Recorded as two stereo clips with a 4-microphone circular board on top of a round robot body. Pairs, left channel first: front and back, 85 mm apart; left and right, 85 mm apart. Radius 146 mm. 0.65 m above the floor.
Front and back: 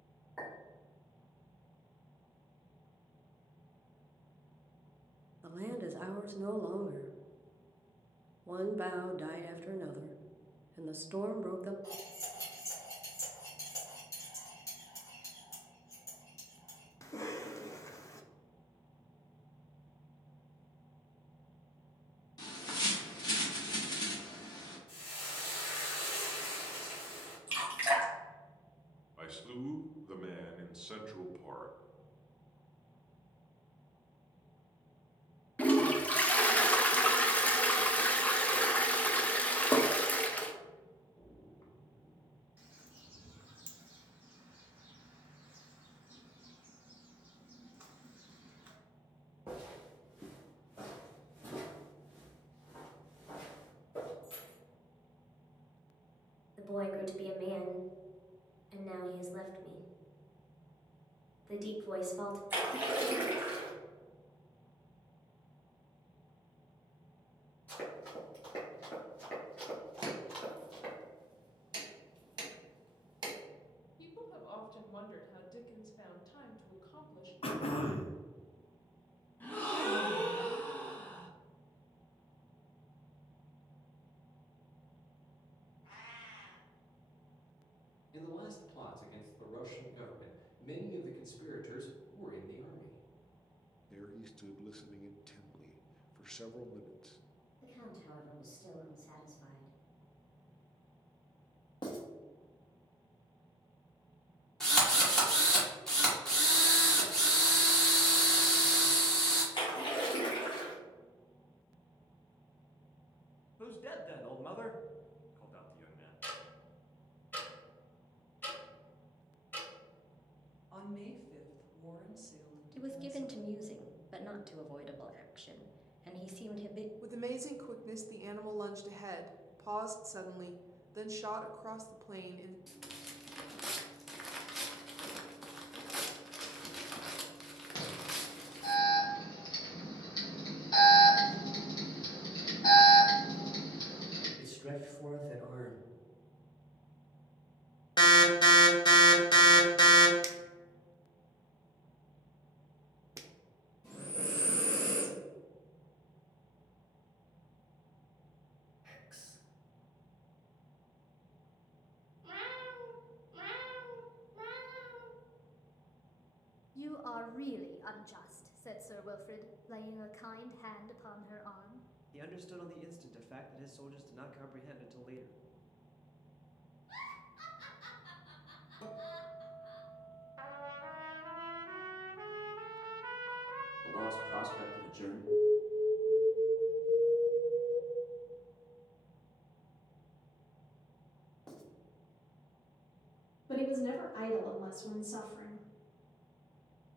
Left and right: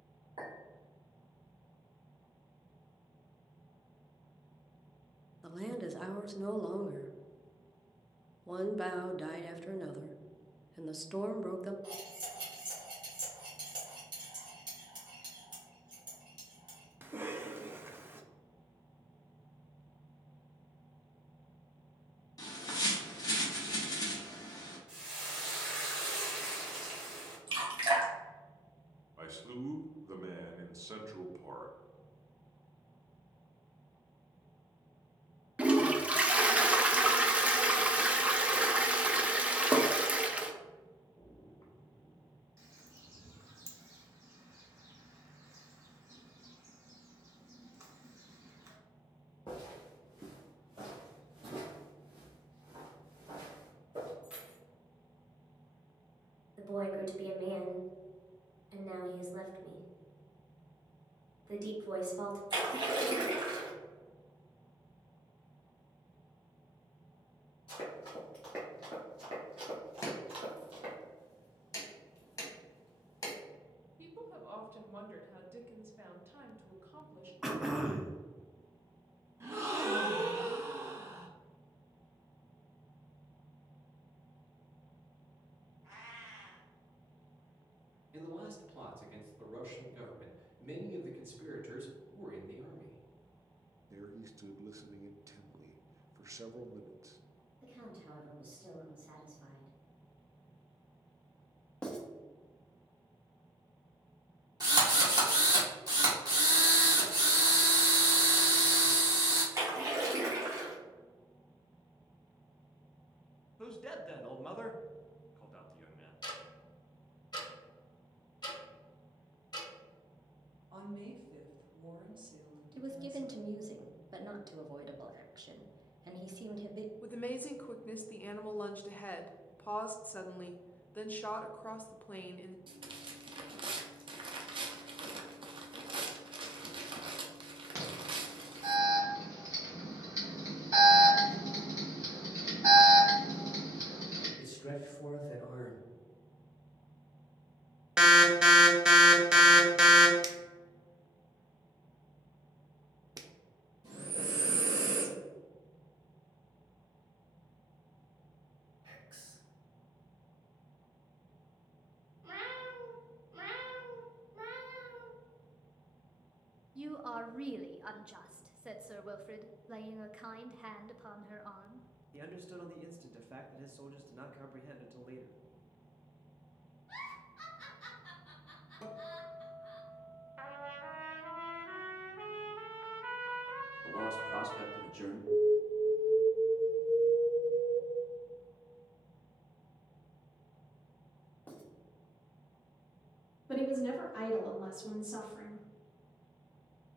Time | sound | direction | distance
0.4 | a clink | 90° right | 1.8 m
5.4 | a woman speaking | straight behind | 0.6 m
11.8 | cutlery clinking | 55° right | 1.6 m
17.0 | a cough | 35° right | 0.6 m
22.4 | a bird | 45° left | 0.8 m
24.9 | frying | 10° right | 1.2 m
27.5 | dripping | 110° right | 1.3 m
29.2 | a man speaking | 105° right | 0.8 m
35.6 | a toilet flushing | 40° right | 0.7 m
41.2 | a splash | 50° left | 0.8 m
42.6 | a bird | 125° right | 1.2 m
49.5 | footsteps | 120° left | 0.6 m
54.2 | keys jangling | 15° right | 1.2 m
56.6 | a woman speaking | 95° right | 1.6 m
62.5 | a splash | 115° right | 1.4 m
67.7 | running footsteps | 70° left | 0.8 m
70.0 | chopping | 140° left | 0.7 m
74.0 | a woman speaking | 30° right | 0.9 m
77.4 | throat clearing | 5° right | 0.6 m
79.4 | a gasp | 55° right | 1.0 m
85.8 | a cat meowing | 30° right | 0.8 m
88.1 | a man speaking | 25° right | 1.9 m
93.9 | a man speaking | 80° right | 0.5 m
97.6 | a woman speaking | 25° right | 1.5 m
101.8 | writing | 10° left | 1.1 m
104.6 | a drill | 85° right | 1.8 m
109.5 | a splash | 35° right | 0.9 m
113.6 | a man speaking | 20° left | 0.7 m
116.2 | ticking | 65° left | 1.2 m
120.7 | a woman speaking | 90° right | 1.1 m
122.8 | a woman speaking | 100° right | 0.7 m
127.0 | a woman speaking | 150° left | 0.6 m
132.7 | tearing paper | 90° right | 0.7 m
137.8 | an alarm | 40° right | 1.6 m
144.4 | a man speaking | 105° left | 1.0 m
148.0 | an alarm | 10° right | 0.8 m
150.2 | a finger snap | 130° right | 0.6 m
153.8 | breathing | 45° right | 1.9 m
158.8 | whispering | 95° right | 1.8 m
162.2 | a cat meowing | 140° right | 0.7 m
166.8 | a woman speaking | 20° right | 0.5 m
172.1 | a man speaking | 105° right | 0.6 m
176.9 | a giggle | 10° left | 2.0 m
178.8 | a guitar | 5° right | 0.7 m
180.4 | a trumpet | 150° right | 0.7 m
183.8 | a man speaking | 15° right | 1.8 m
185.3 | an alarm | 50° right | 0.8 m
191.5 | writing | 75° left | 1.1 m
193.5 | a woman speaking | 10° right | 1.6 m